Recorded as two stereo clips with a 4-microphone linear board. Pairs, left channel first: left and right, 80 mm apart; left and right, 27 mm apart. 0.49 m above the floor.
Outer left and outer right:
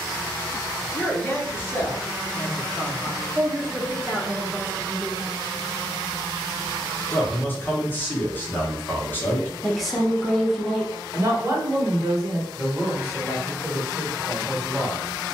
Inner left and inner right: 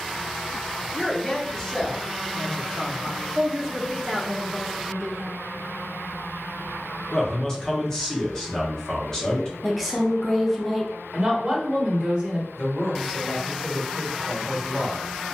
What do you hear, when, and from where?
0.9 s a man speaking: 30° left (ahead or behind), 0.9 m
3.4 s a woman speaking: 25° right (ahead or behind), 1.6 m
7.1 s a man speaking: 25° left (ahead or behind), 0.9 m
9.6 s a woman speaking: centre (ahead or behind), 0.8 m
11.1 s a woman speaking: 35° right (ahead or behind), 1.4 m
12.6 s a man speaking: 5° right (ahead or behind), 1.7 m